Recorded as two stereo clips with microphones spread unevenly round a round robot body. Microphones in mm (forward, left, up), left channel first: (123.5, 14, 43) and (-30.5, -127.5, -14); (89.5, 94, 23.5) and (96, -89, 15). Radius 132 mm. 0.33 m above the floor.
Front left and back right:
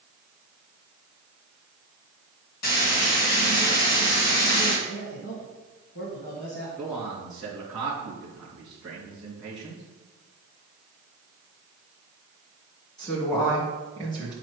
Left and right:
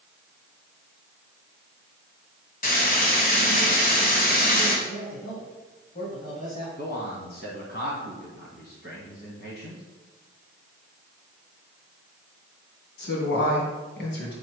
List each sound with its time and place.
2.6 s frying: 60° left, 3.5 m
4.8 s a man speaking: 55° left, 2.5 m
6.8 s a man speaking: 140° left, 2.5 m
13.0 s a woman speaking: 125° left, 3 m